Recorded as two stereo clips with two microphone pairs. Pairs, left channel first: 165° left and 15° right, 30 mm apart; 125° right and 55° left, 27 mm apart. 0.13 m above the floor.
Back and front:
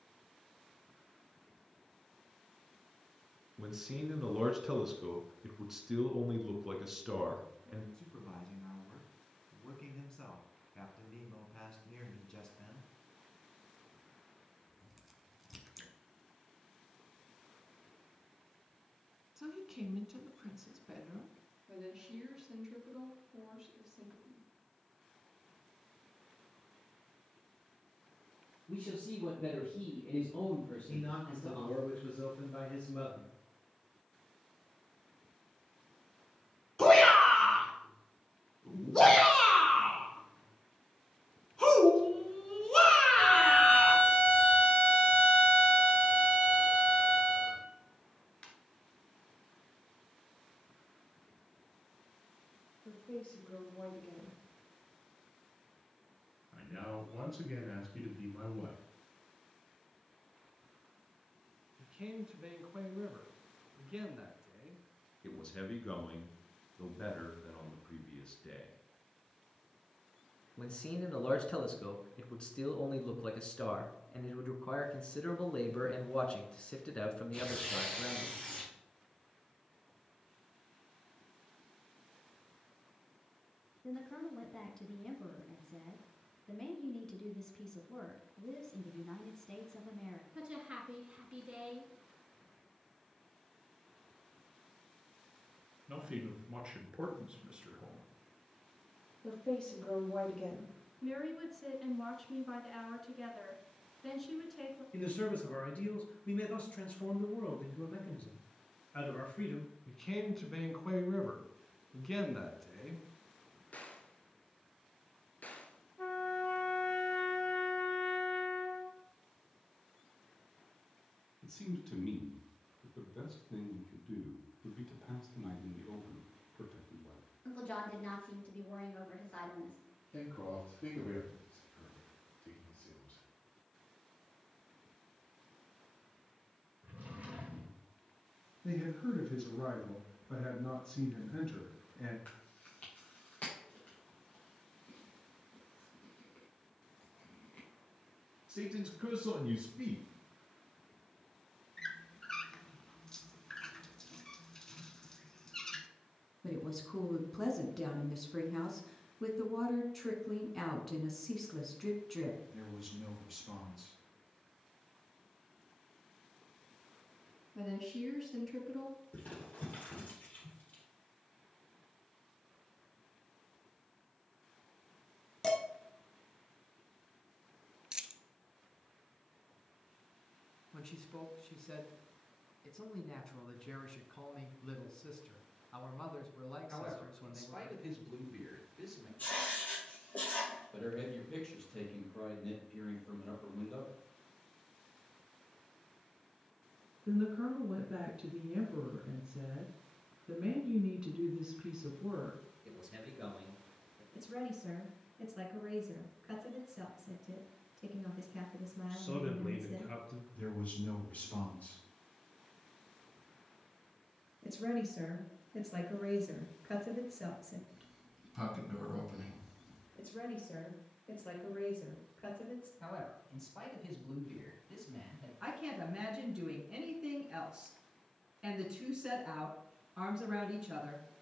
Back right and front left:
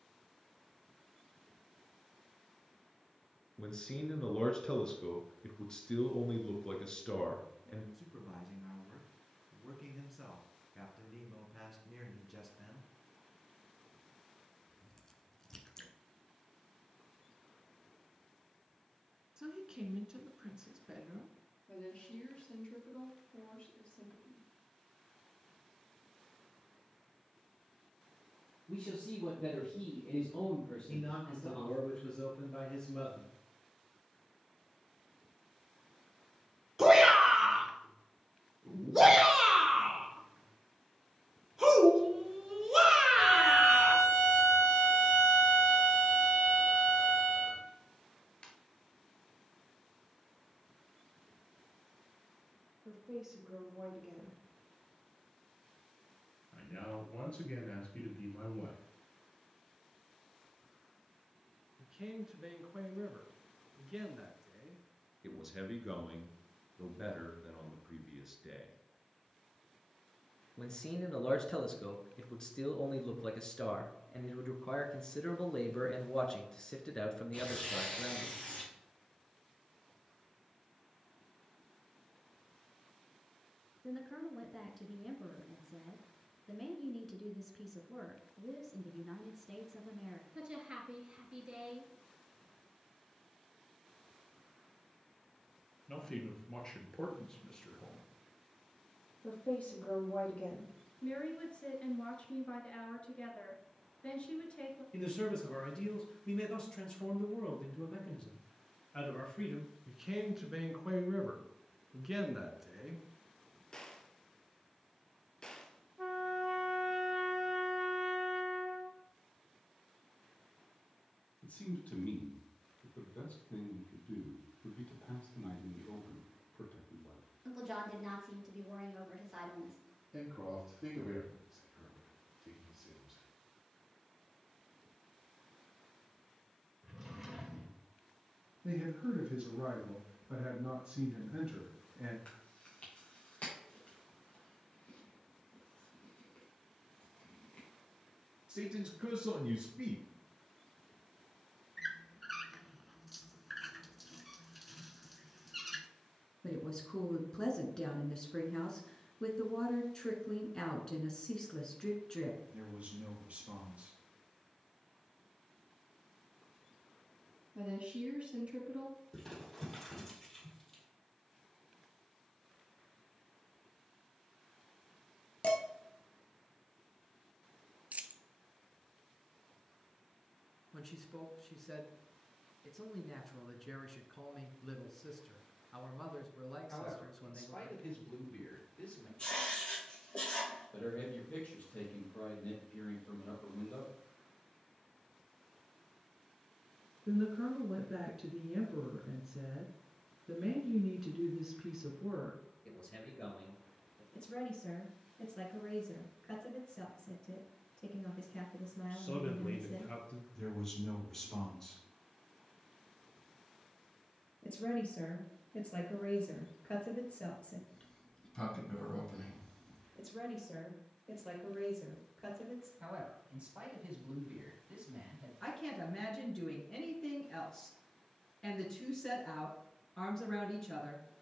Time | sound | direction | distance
3.6 | a man speaking | 85° right | 1.3 m
7.9 | a man speaking | 145° left | 1.7 m
14.7 | a crack | 115° right | 1.0 m
19.4 | a woman speaking | 55° left | 1.1 m
21.7 | a woman speaking | 95° right | 2.5 m
28.7 | a man speaking | 170° right | 3.5 m
30.9 | a man speaking | 175° right | 1.9 m
36.8 | a shout | 120° left | 1.9 m
43.1 | a violin | straight behind | 2.5 m
48.4 | a ringtone | 160° right | 1.6 m
52.9 | a woman speaking | 130° left | 3 m
56.5 | a man speaking | 110° right | 2 m
61.8 | a man speaking | 10° left | 1.2 m
65.2 | a man speaking | 135° left | 1.5 m
70.6 | a man speaking | 170° right | 1.3 m
77.3 | tearing paper | 150° right | 4 m
83.8 | a woman speaking | 155° left | 1.2 m
90.3 | a woman speaking | 25° left | 2 m
95.9 | a man speaking | 65° right | 1.6 m
99.2 | a woman speaking | 135° right | 4.5 m
101.0 | a woman speaking | 110° right | 1.5 m
104.9 | a man speaking | 175° right | 2.5 m
109.9 | a man speaking | 110° left | 1.1 m
113.7 | a gunshot | 175° left | 0.9 m
116.0 | a trumpet | 135° left | 1.6 m
121.4 | a man speaking | 125° right | 3 m
127.5 | a woman speaking | 135° left | 3 m
130.1 | a man speaking | 140° left | 3 m
136.8 | a drawer | 30° right | 2 m
138.6 | a man speaking | 110° left | 3.5 m
142.2 | chewing | 160° right | 4.5 m
148.5 | a man speaking | 25° left | 1.3 m
151.8 | a squeak | 140° left | 0.6 m
156.4 | a woman speaking | 120° right | 1.5 m
162.5 | a man speaking | 80° left | 2.5 m
167.6 | a woman speaking | 80° left | 3.5 m
169.1 | crumpling | 160° left | 3.5 m
175.4 | dishes clattering | 135° right | 1.4 m
177.9 | a dropped coin | 50° left | 0.5 m
180.7 | a man speaking | 170° left | 1.2 m
186.7 | a man speaking | 105° right | 3 m
189.2 | writing | 170° right | 3.5 m
190.7 | a man speaking | 125° right | 3 m
197.1 | a woman speaking | 15° right | 1.3 m
202.7 | a man speaking | 85° right | 3 m
204.1 | a woman speaking | 105° right | 2 m
208.9 | a man speaking | 140° right | 2 m
210.3 | a man speaking | 165° left | 3.5 m
214.4 | a woman speaking | 110° right | 2.5 m
217.7 | a sliding door | 95° right | 1.9 m
219.9 | a woman speaking | 145° left | 3.5 m
222.8 | a man speaking | 90° left | 3.5 m
225.4 | a woman speaking | 70° right | 1.9 m